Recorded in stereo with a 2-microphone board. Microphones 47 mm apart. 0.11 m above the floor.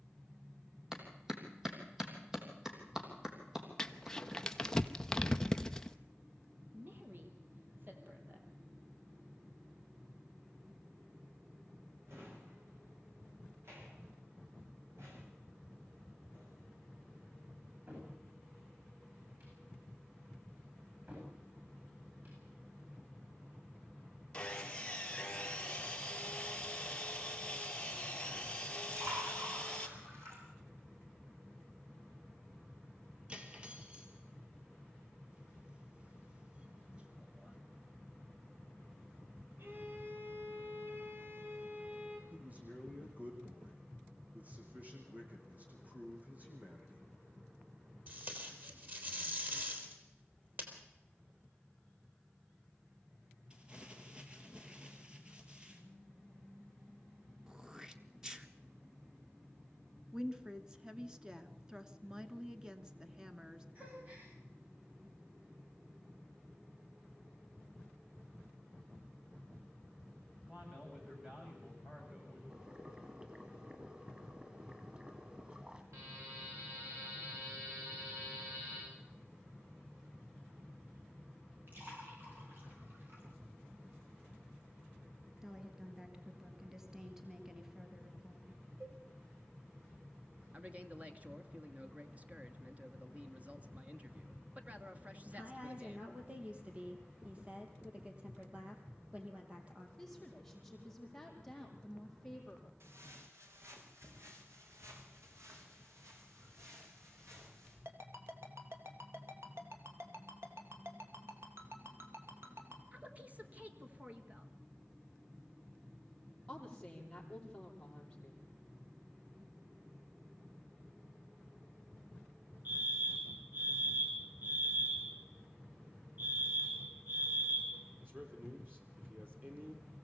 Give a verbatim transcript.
Mary, said Bertha. Sufficient wickedness to prove his humanity. Winfried's heavy staff thrust mightily against the hammers. Clonmel, with her valuable cargo, Dolly had gone back to her book and disdained to make any further reply. I regained the lakeshore, feeling no great discouragement over the lean results of my interview, but rather a fresh zest. My eyes are not what they used to be, he said, with a good-tempered laugh, when he went back to office. This relationship is without doubt the more favorable. Have a piece of cake before you go. All the same, that old fellow alarms me. He's read the news. If he has any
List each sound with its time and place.
0.9 s a clap: 10° right (ahead or behind), 3 m
3.8 s crumpling: 15° left (ahead or behind), 0.7 m
6.7 s a woman speaking: 45° right (ahead or behind), 3.5 m
12.1 s a drawer: 65° right (ahead or behind), 9.5 m
17.9 s a cupboard door: 50° right (ahead or behind), 9.5 m
24.3 s sawing: 25° left (ahead or behind), 2.5 m
28.9 s a splash: 75° right (ahead or behind), 6.5 m
33.3 s cutlery clinking: 20° right (ahead or behind), 1.8 m
39.6 s a violin: 50° right (ahead or behind), 3 m
42.3 s a man speaking: 35° right (ahead or behind), 5 m
48.1 s tape being pulled: 40° right (ahead or behind), 3 m
53.5 s crumpling: 20° right (ahead or behind), 2.5 m
57.5 s throat clearing: 15° right (ahead or behind), 1.0 m
60.1 s a woman speaking: 15° right (ahead or behind), 1.1 m
63.8 s a gasp: 35° right (ahead or behind), 9 m
70.5 s a man speaking: 20° right (ahead or behind), 8 m
72.5 s boiling: 25° right (ahead or behind), 2 m
75.9 s a buzzer: 80° right, 10 m
81.7 s a splash: 45° right (ahead or behind), 7 m
85.4 s a woman speaking: 10° right (ahead or behind), 1.8 m
88.8 s a cowbell: 55° right (ahead or behind), 6 m
90.5 s a man speaking: 30° right (ahead or behind), 1.3 m
95.2 s a woman speaking: 25° right (ahead or behind), 3.5 m
100.0 s a woman speaking: 10° left (ahead or behind), 4 m
102.8 s footsteps: 65° right (ahead or behind), 4 m; by 107.8 s 85° right, 8 m
107.8 s a ringtone: 65° right (ahead or behind), 2.5 m
112.9 s a woman speaking: 30° right (ahead or behind), 1.8 m
116.5 s a woman speaking: 15° left (ahead or behind), 4 m
122.7 s a fire alarm: 40° right (ahead or behind), 6 m
128.0 s a man speaking: 45° right (ahead or behind), 3 m